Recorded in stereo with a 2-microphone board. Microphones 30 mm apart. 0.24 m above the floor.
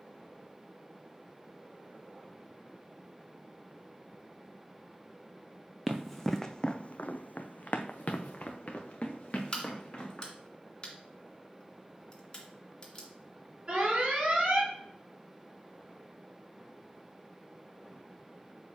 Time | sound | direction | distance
5.9 | running footsteps | 5° right (ahead or behind) | 0.8 m
9.5 | a crack | 35° left (ahead or behind) | 2 m
13.7 | an alarm | 40° right (ahead or behind) | 4.5 m